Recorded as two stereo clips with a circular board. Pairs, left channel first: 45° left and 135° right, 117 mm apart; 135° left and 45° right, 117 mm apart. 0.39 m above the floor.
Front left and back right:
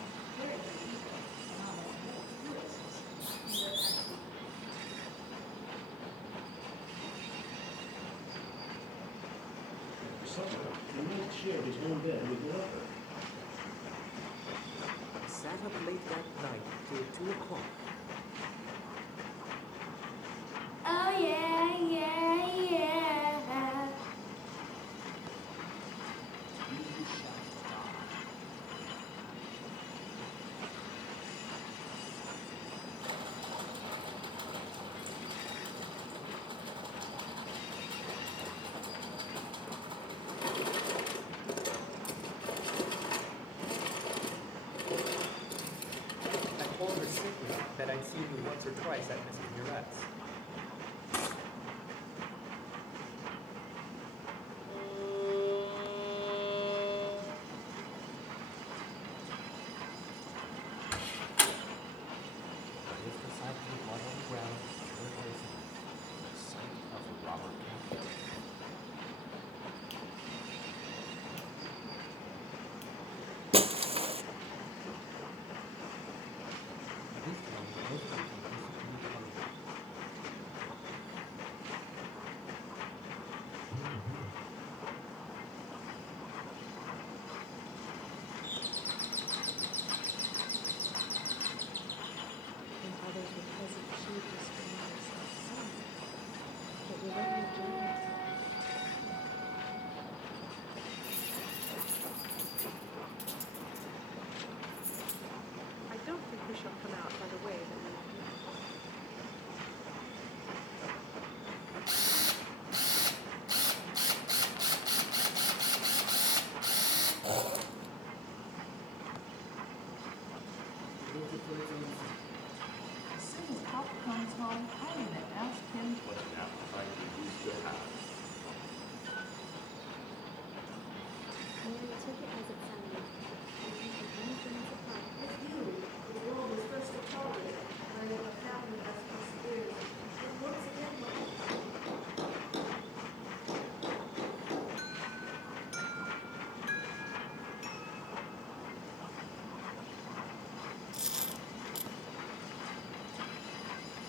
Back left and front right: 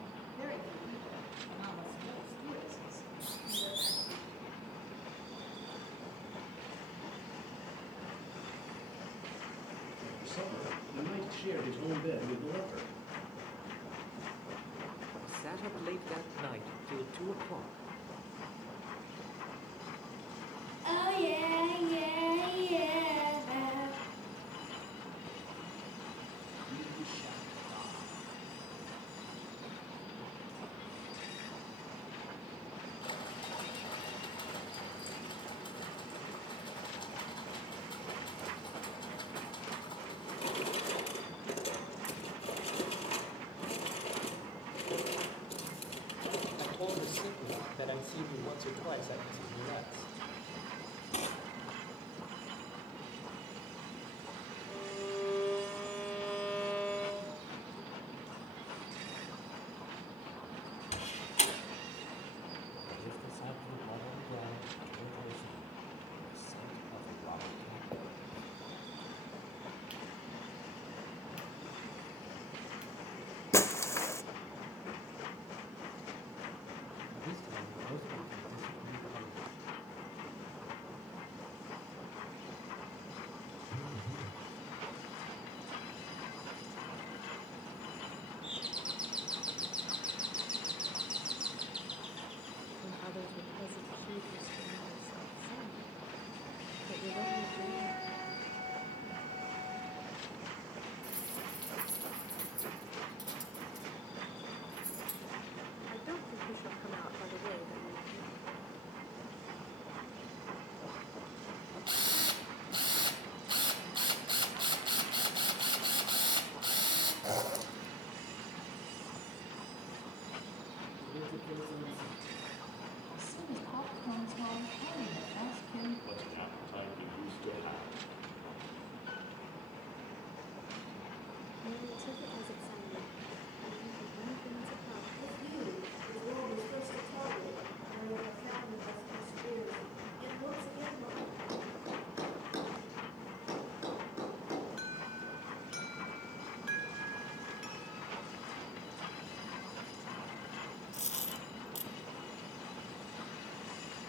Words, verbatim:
Share his whole bed with the leper. Sat up late that night till two o'clock. Oh yeah, yeah, yeah. You shall die. That I'd seen you once or twice at Missus Murat's. His disciple got on the ground with his sight of a robber cat. I don't think we shall come out by the way that we as soon as Pop comes home, Harry will ask him what an appetite he used to have. Mary took it as it sounded, and he had anything to find. With you, the world was first a target, and with a family of possibilities, it works again well.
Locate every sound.
0.4 s a woman speaking: 110° right, 4.5 m; by 4.2 s 65° right, 6 m
3.2 s a siren: 90° right, 8.5 m
10.0 s a man speaking: 95° right, 7.5 m
15.2 s a man speaking: 20° left, 1.4 m
20.8 s singing: 30° right, 3 m
26.6 s a man speaking: straight ahead, 3 m
33.0 s a splash: straight behind, 1.9 m
40.0 s a drawer: 95° left, 3.5 m
46.6 s a man speaking: 160° left, 2 m
51.1 s crushing: 115° left, 2.5 m
54.7 s a violin: 60° left, 1.5 m
60.9 s a door slam: 120° left, 2.5 m
62.9 s a man speaking: 135° left, 2 m
67.9 s a finger snap: 35° left, 1.8 m
73.5 s breaking glass: 160° right, 0.5 m
77.1 s a man speaking: 105° right, 2.5 m
83.7 s a phone buzzing: 110° right, 1.8 m
88.4 s a doorbell: 25° left, 1.4 m
92.8 s a woman speaking: 65° left, 1.2 m
97.1 s a flute: 75° right, 2 m
101.0 s keys jangling: 15° left, 5 m
105.9 s a woman speaking: 150° left, 0.9 m
111.9 s a drill: 85° right, 2.5 m
117.2 s a zipper: 100° right, 1.1 m
121.0 s a man speaking: 60° right, 6.5 m
123.1 s a woman speaking: 115° left, 3.5 m
126.1 s a man speaking: 100° left, 3.5 m
129.1 s a piano: 95° right, 6.5 m
131.6 s a woman speaking: 160° left, 1.3 m
135.2 s a woman speaking: 70° right, 6 m
141.2 s a thud: 110° right, 9.5 m
144.8 s an alarm: 40° left, 5.5 m
150.9 s a dropped coin: 140° left, 0.6 m